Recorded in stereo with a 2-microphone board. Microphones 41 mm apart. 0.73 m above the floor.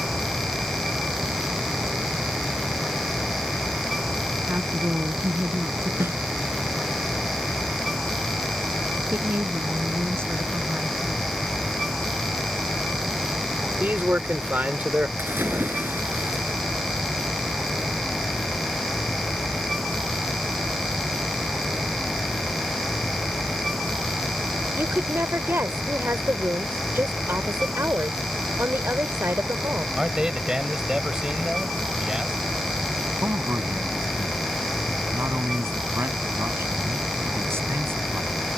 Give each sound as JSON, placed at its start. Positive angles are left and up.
{"t": 4.5, "sound": "a woman speaking", "side_deg": -65}
{"t": 6.0, "sound": "a snare drum", "side_deg": -65}
{"t": 9.1, "sound": "a woman speaking", "side_deg": -70}
{"t": 13.8, "sound": "a man speaking", "side_deg": -40}
{"t": 15.2, "sound": "a splash", "side_deg": -55}
{"t": 24.8, "sound": "a woman speaking", "side_deg": -75}
{"t": 30.0, "sound": "a man speaking", "side_deg": -20}
{"t": 33.2, "sound": "a man speaking", "side_deg": -80}